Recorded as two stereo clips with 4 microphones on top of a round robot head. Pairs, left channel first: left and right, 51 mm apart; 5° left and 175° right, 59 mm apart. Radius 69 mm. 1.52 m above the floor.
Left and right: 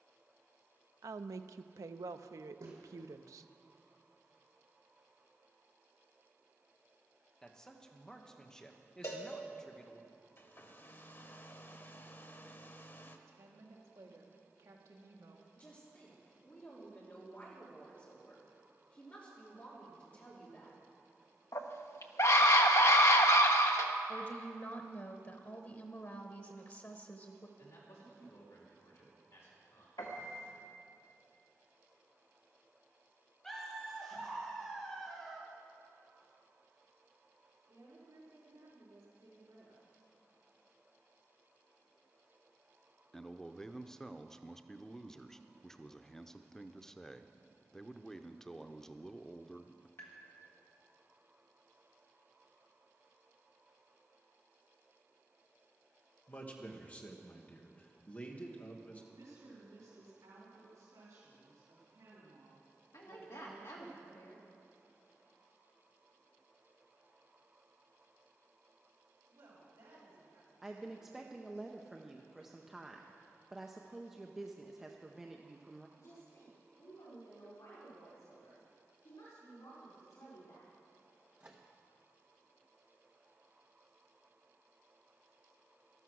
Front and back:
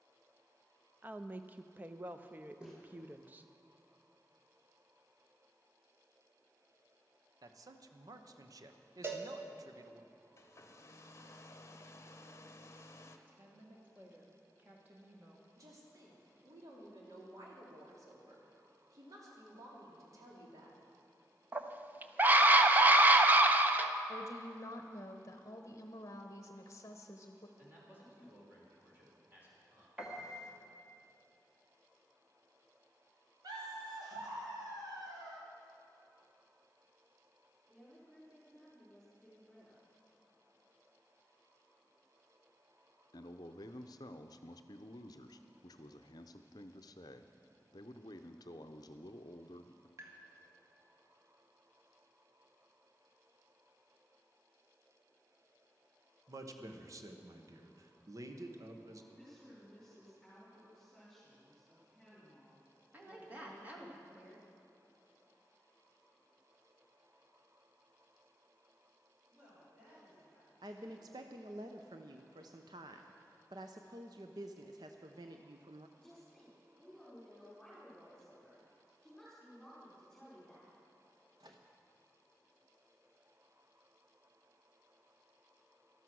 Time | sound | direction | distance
1.0 | a woman speaking | 110° right | 0.5 m
2.6 | footsteps | 100° right | 4 m
7.4 | a man speaking | 170° left | 1.0 m
9.0 | a cowbell | 135° left | 1.3 m
10.4 | a hair dryer | 50° left | 0.8 m
13.3 | a woman speaking | 115° right | 1.9 m
15.6 | a woman speaking | 155° left | 3 m
21.5 | a scream | 125° left | 1.1 m
24.1 | a woman speaking | 45° left | 0.9 m
27.6 | a man speaking | 125° left | 4.5 m
30.0 | a piano | 105° left | 1.7 m
33.4 | laughter | 175° left | 3.5 m
37.7 | a woman speaking | 85° right | 5.5 m
43.1 | a man speaking | 10° left | 0.5 m
50.0 | tapping | 145° left | 1.4 m
56.3 | a man speaking | 155° left | 1.2 m
59.1 | a woman speaking | 85° right | 3.5 m
62.9 | a woman speaking | 120° left | 2.5 m
69.3 | a woman speaking | 125° right | 6.5 m
70.6 | a woman speaking | 175° right | 0.5 m
76.0 | a woman speaking | 90° left | 5 m
81.4 | a microwave | 160° right | 0.8 m